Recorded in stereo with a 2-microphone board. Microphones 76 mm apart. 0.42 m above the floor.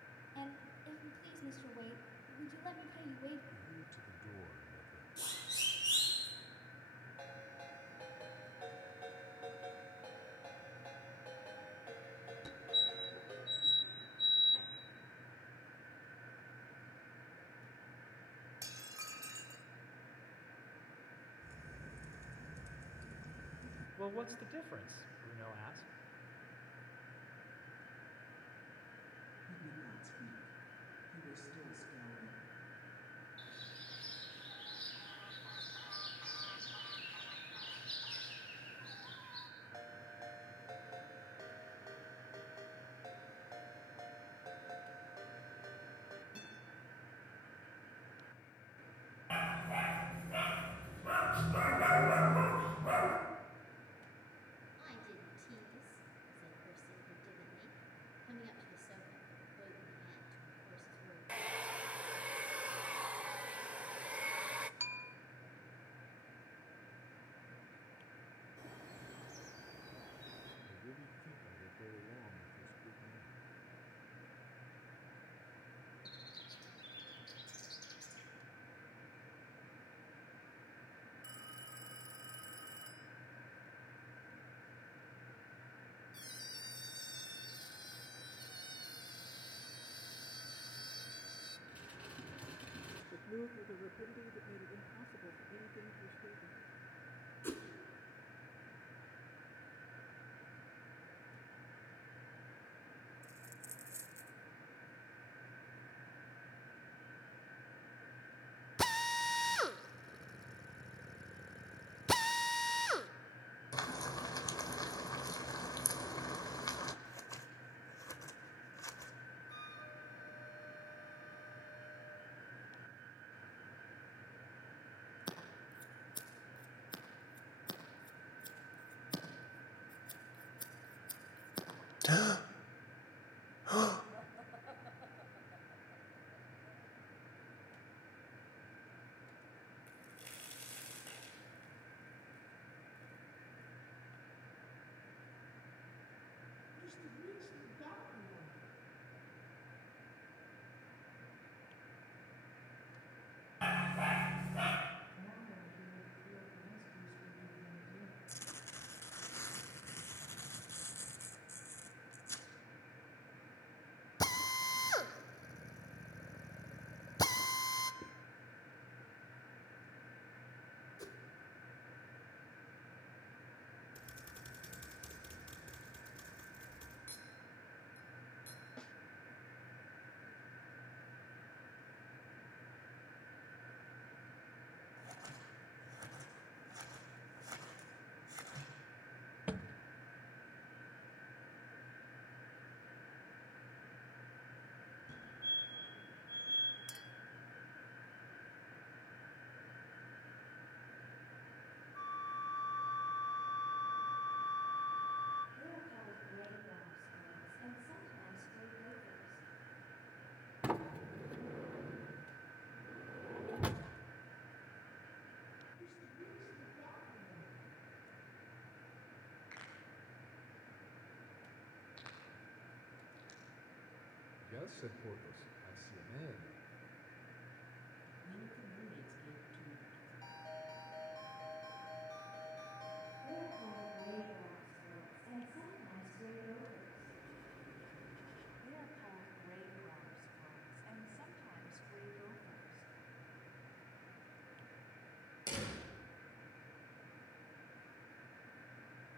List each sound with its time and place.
0.3 s a woman speaking: 65° left (ahead or behind), 2.5 m
3.5 s a man speaking: 35° left (ahead or behind), 0.9 m
5.2 s a siren: 60° left (ahead or behind), 8.5 m
7.2 s a ringtone: 20° right (ahead or behind), 6.5 m
12.4 s a fire alarm: centre (ahead or behind), 2 m
18.6 s dishes clattering: 45° right (ahead or behind), 1.9 m
21.4 s a crack: 40° right (ahead or behind), 1.4 m
24.0 s a man speaking: 20° right (ahead or behind), 1.5 m
29.5 s a woman speaking: 35° left (ahead or behind), 6 m
33.4 s a bird: 15° left (ahead or behind), 2.5 m
39.7 s a ringtone: 50° right (ahead or behind), 1.7 m
46.4 s a guitar: 15° right (ahead or behind), 5.5 m
49.3 s a dog barking: 20° left (ahead or behind), 5 m
54.8 s a woman speaking: 5° right (ahead or behind), 6.5 m
61.3 s a hair dryer: 15° right (ahead or behind), 0.6 m
64.8 s a bell: 30° right (ahead or behind), 0.6 m
68.6 s a bird: 40° right (ahead or behind), 5.5 m
70.7 s a man speaking: 25° left (ahead or behind), 0.9 m
76.0 s a bird: 65° left (ahead or behind), 3 m
81.2 s a phone ringing: 50° right (ahead or behind), 1.7 m
86.1 s a squeak: 70° left (ahead or behind), 0.9 m
91.7 s dishes clattering: 20° right (ahead or behind), 3 m
93.1 s a man speaking: 30° left (ahead or behind), 0.8 m
97.4 s a whoosh: 30° left (ahead or behind), 1.9 m
103.2 s a dropped coin: 35° right (ahead or behind), 1.2 m
108.8 s a drill: 5° left (ahead or behind), 0.6 m
113.7 s frying: 55° left (ahead or behind), 1.1 m
117.0 s scissors: 45° left (ahead or behind), 1.2 m
119.5 s a flute: 55° left (ahead or behind), 2 m
125.3 s scissors: 75° left (ahead or behind), 1.9 m
132.0 s a gasp: 60° left (ahead or behind), 0.6 m
134.1 s laughter: 25° right (ahead or behind), 2.5 m
139.9 s a crack: 25° left (ahead or behind), 8.5 m
146.8 s a woman speaking: 10° left (ahead or behind), 7 m
153.6 s a dog barking: 10° left (ahead or behind), 6.5 m
155.1 s a woman speaking: 80° left, 10 m
158.3 s tearing paper: 35° left (ahead or behind), 0.8 m
164.2 s a drill: 55° left (ahead or behind), 0.9 m
168.0 s a zipper: 30° left (ahead or behind), 0.9 m
171.0 s a whoosh: 55° left (ahead or behind), 1.5 m
173.9 s typing on a keyboard: 15° left (ahead or behind), 4.5 m
177.1 s a clink: 25° left (ahead or behind), 3 m
178.8 s a snare drum: 10° left (ahead or behind), 0.8 m
185.0 s scissors: 50° right (ahead or behind), 4.5 m
189.5 s a thud: 20° right (ahead or behind), 0.7 m
195.1 s a fire alarm: 50° left (ahead or behind), 7.5 m
196.9 s a clink: 10° right (ahead or behind), 0.6 m
201.9 s a flute: 55° left (ahead or behind), 0.7 m
205.6 s a woman speaking: 55° left (ahead or behind), 9 m
210.6 s a sliding door: 20° right (ahead or behind), 1.2 m
215.7 s a woman speaking: 25° left (ahead or behind), 9.5 m
219.5 s a pop: 15° left (ahead or behind), 4.5 m
224.4 s a man speaking: 25° right (ahead or behind), 1.9 m
228.1 s a woman speaking: 10° left (ahead or behind), 5 m
230.2 s a ringtone: 55° left (ahead or behind), 4 m
233.2 s a woman speaking: 70° left (ahead or behind), 9 m
237.0 s writing: 5° right (ahead or behind), 8.5 m
238.6 s a woman speaking: 15° right (ahead or behind), 4.5 m
245.5 s a door slam: 65° left (ahead or behind), 8 m